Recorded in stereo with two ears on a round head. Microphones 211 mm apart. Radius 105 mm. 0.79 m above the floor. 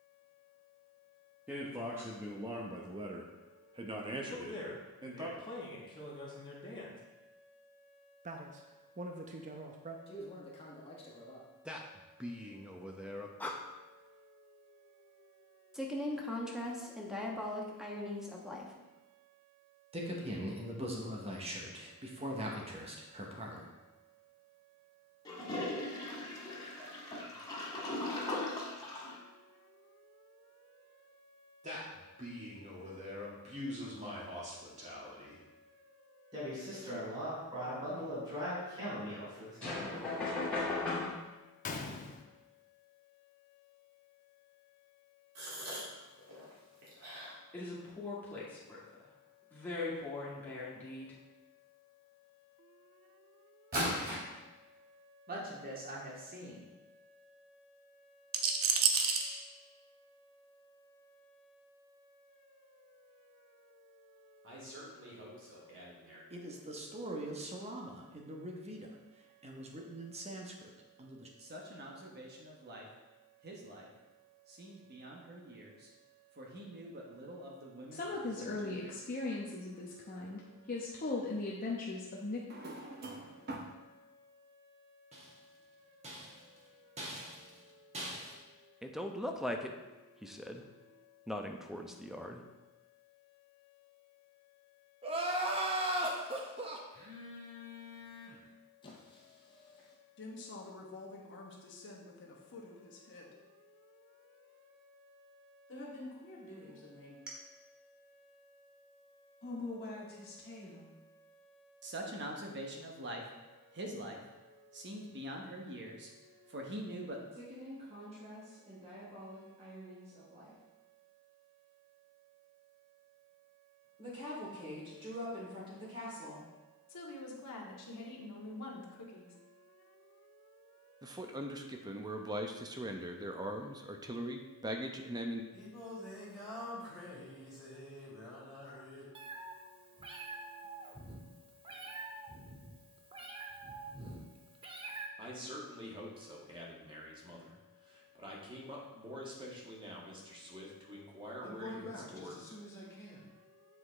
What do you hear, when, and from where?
1.5 s a man speaking: 5° right (ahead or behind), 1.0 m; by 5.3 s 15° right (ahead or behind), 1.3 m
4.3 s a man speaking: 20° left (ahead or behind), 1.5 m
8.2 s a man speaking: 30° right (ahead or behind), 0.5 m
10.1 s a man speaking: 25° left (ahead or behind), 1.1 m
11.7 s a man speaking: 5° right (ahead or behind), 0.5 m
13.4 s breathing: 5° left (ahead or behind), 0.6 m
15.7 s a woman speaking: centre (ahead or behind), 1.0 m
19.9 s a man speaking: 25° right (ahead or behind), 1.0 m
25.2 s a toilet flushing: 15° left (ahead or behind), 1.4 m
31.6 s a man speaking: 30° right (ahead or behind), 2 m
36.3 s a man speaking: 25° right (ahead or behind), 3.5 m
39.6 s knocking: 5° left (ahead or behind), 2.5 m
41.6 s a gunshot: 35° left (ahead or behind), 0.6 m
45.4 s a gasp: 65° right (ahead or behind), 2 m
47.5 s a woman speaking: 5° left (ahead or behind), 2 m
53.7 s a splash: 40° right (ahead or behind), 3.5 m
55.3 s a woman speaking: 40° right (ahead or behind), 1.7 m
58.3 s a rattle: 55° right (ahead or behind), 0.7 m
64.4 s a man speaking: 55° right (ahead or behind), 2.5 m
66.3 s a man speaking: 25° right (ahead or behind), 0.9 m
71.4 s a man speaking: 40° right (ahead or behind), 1.0 m
77.9 s a woman speaking: 35° left (ahead or behind), 0.7 m
82.5 s a drawer: 40° right (ahead or behind), 0.7 m
85.1 s a rattle: 25° right (ahead or behind), 1.2 m
88.8 s a man speaking: centre (ahead or behind), 0.5 m
95.0 s crying: 25° right (ahead or behind), 0.8 m
96.9 s a phone buzzing: 80° right, 3.5 m
98.8 s a squeak: 20° left (ahead or behind), 1.5 m
100.2 s a woman speaking: 50° left (ahead or behind), 1.3 m
105.7 s a woman speaking: 50° left (ahead or behind), 1.8 m
107.3 s a clink: 5° right (ahead or behind), 1.3 m
109.4 s a woman speaking: 40° left (ahead or behind), 2 m
111.8 s a man speaking: 50° right (ahead or behind), 1.1 m
117.3 s a woman speaking: 25° right (ahead or behind), 1.6 m
124.0 s a woman speaking: 20° right (ahead or behind), 2 m
126.9 s a woman speaking: 75° left (ahead or behind), 1.4 m
131.0 s a man speaking: 15° right (ahead or behind), 0.5 m
135.5 s singing: centre (ahead or behind), 2 m
139.2 s a cat meowing: 20° right (ahead or behind), 0.6 m
145.2 s a man speaking: 20° right (ahead or behind), 1.3 m
151.4 s a man speaking: 10° left (ahead or behind), 1.4 m